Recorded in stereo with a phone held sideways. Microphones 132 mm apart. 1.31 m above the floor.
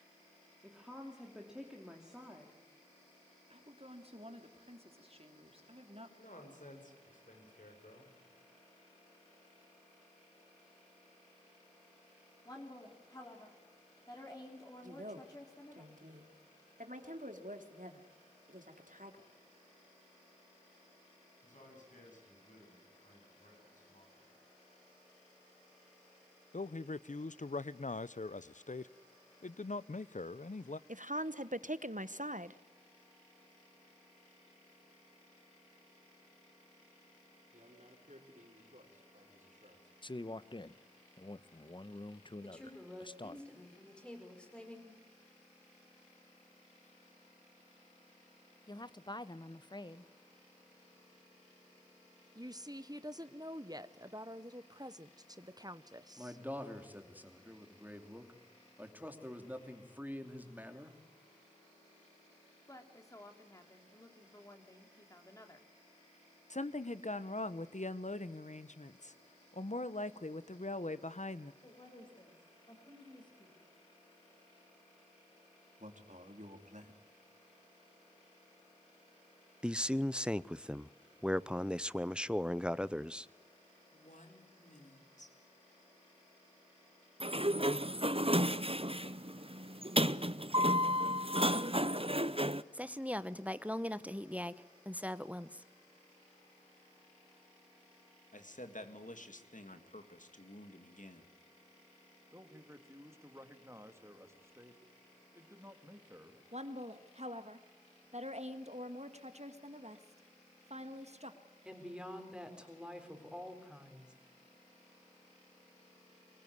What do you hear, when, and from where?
0.6 s a woman speaking: 5° right (ahead or behind), 2.5 m
3.5 s a woman speaking: 50° right (ahead or behind), 3 m
6.2 s a man speaking: 85° left, 6 m
12.4 s a woman speaking: 30° left (ahead or behind), 3.5 m
14.8 s a woman speaking: 90° right, 3 m
21.4 s a man speaking: 80° left, 10 m
26.5 s a man speaking: 70° left (ahead or behind), 0.5 m
30.9 s a woman speaking: 80° right, 0.9 m
37.5 s a man speaking: 70° right (ahead or behind), 5 m
40.0 s a man speaking: 40° left (ahead or behind), 0.7 m
42.4 s a woman speaking: 10° left (ahead or behind), 5.5 m
48.7 s a woman speaking: 35° left (ahead or behind), 0.9 m
52.4 s a woman speaking: 30° right (ahead or behind), 0.7 m
56.2 s a man speaking: 15° right (ahead or behind), 3 m
62.7 s a woman speaking: 25° left (ahead or behind), 2.5 m
66.5 s a woman speaking: 65° left (ahead or behind), 1.0 m
71.6 s a woman speaking: 35° left (ahead or behind), 5 m
75.8 s a man speaking: 65° right (ahead or behind), 3 m
79.6 s a man speaking: 5° right (ahead or behind), 0.5 m
83.9 s a woman speaking: 70° left (ahead or behind), 4.5 m
87.2 s a sliding door: 45° right (ahead or behind), 0.6 m
92.7 s a woman speaking: 10° right (ahead or behind), 0.9 m
98.3 s a man speaking: 75° left (ahead or behind), 2 m
102.3 s a man speaking: 20° right (ahead or behind), 2 m
106.5 s a woman speaking: 55° right (ahead or behind), 1.6 m
111.7 s a woman speaking: 10° right (ahead or behind), 3.5 m